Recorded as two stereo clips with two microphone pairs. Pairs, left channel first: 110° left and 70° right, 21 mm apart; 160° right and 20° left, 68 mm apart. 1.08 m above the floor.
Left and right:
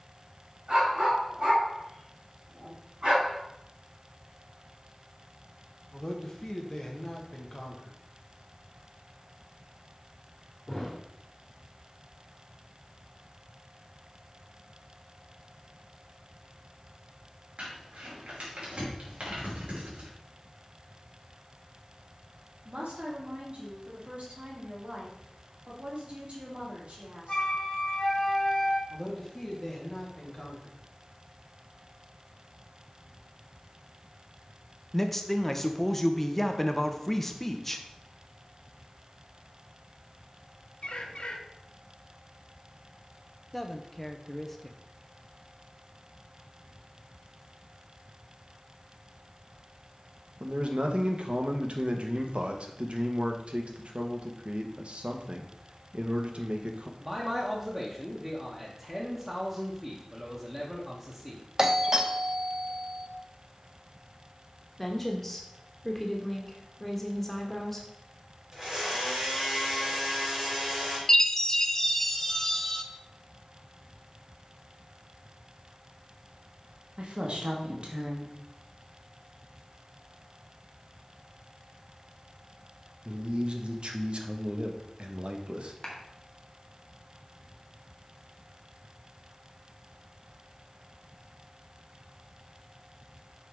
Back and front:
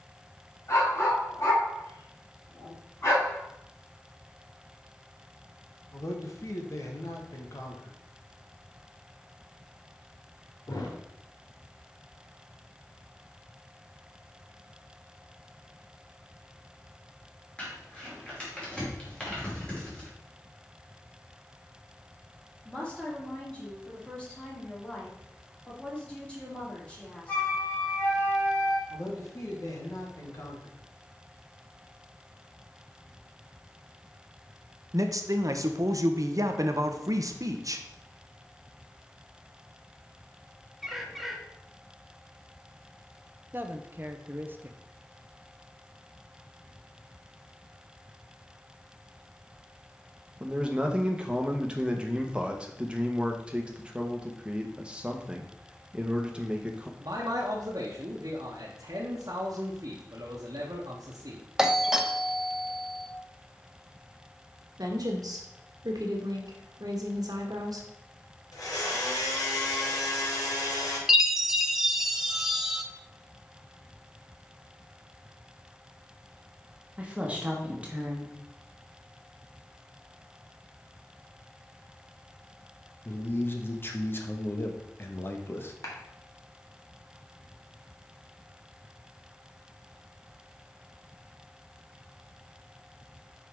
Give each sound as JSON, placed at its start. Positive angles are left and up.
{"t": 0.7, "sound": "a dog barking", "azimuth_deg": -110, "distance_m": 4.0}
{"t": 5.9, "sound": "a man speaking", "azimuth_deg": 170, "distance_m": 1.4}
{"t": 10.7, "sound": "a thud", "azimuth_deg": -170, "distance_m": 1.4}
{"t": 17.6, "sound": "crumpling", "azimuth_deg": -80, "distance_m": 2.5}
{"t": 22.6, "sound": "a woman speaking", "azimuth_deg": -80, "distance_m": 3.0}
{"t": 27.3, "sound": "a flute", "azimuth_deg": 145, "distance_m": 1.5}
{"t": 28.9, "sound": "a man speaking", "azimuth_deg": 180, "distance_m": 2.0}
{"t": 34.9, "sound": "a man speaking", "azimuth_deg": 35, "distance_m": 0.8}
{"t": 40.8, "sound": "a bird", "azimuth_deg": 110, "distance_m": 0.8}
{"t": 43.5, "sound": "a man speaking", "azimuth_deg": 40, "distance_m": 0.7}
{"t": 50.4, "sound": "a man speaking", "azimuth_deg": -50, "distance_m": 1.0}
{"t": 57.0, "sound": "a man speaking", "azimuth_deg": 15, "distance_m": 1.2}
{"t": 61.6, "sound": "a doorbell", "azimuth_deg": -50, "distance_m": 0.6}
{"t": 64.8, "sound": "a woman speaking", "azimuth_deg": 35, "distance_m": 1.5}
{"t": 68.5, "sound": "a blender", "azimuth_deg": -135, "distance_m": 4.0}
{"t": 71.1, "sound": "a chime", "azimuth_deg": 95, "distance_m": 0.7}
{"t": 77.0, "sound": "a woman speaking", "azimuth_deg": -45, "distance_m": 1.3}
{"t": 83.0, "sound": "a man speaking", "azimuth_deg": -100, "distance_m": 0.9}
{"t": 85.8, "sound": "a clap", "azimuth_deg": 170, "distance_m": 1.7}